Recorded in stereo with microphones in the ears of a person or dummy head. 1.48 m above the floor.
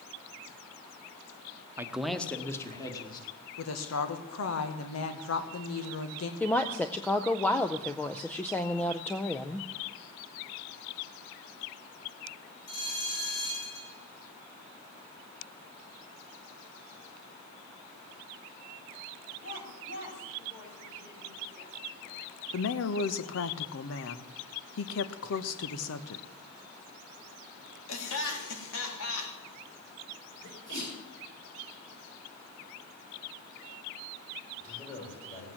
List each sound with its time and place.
1.8 s a man speaking: 20° right (ahead or behind), 1.0 m; by 3.2 s 20° left (ahead or behind), 2.5 m
3.6 s a woman speaking: 80° left, 1.7 m
6.4 s a woman speaking: 5° left (ahead or behind), 0.5 m
12.7 s a bell: 75° left (ahead or behind), 9 m
19.4 s a woman speaking: 55° left (ahead or behind), 7 m
22.5 s a woman speaking: 75° left (ahead or behind), 1.2 m
27.9 s laughter: 80° left, 2.5 m
30.4 s a sneeze: 55° left (ahead or behind), 7.5 m
34.6 s a man speaking: 35° left (ahead or behind), 4 m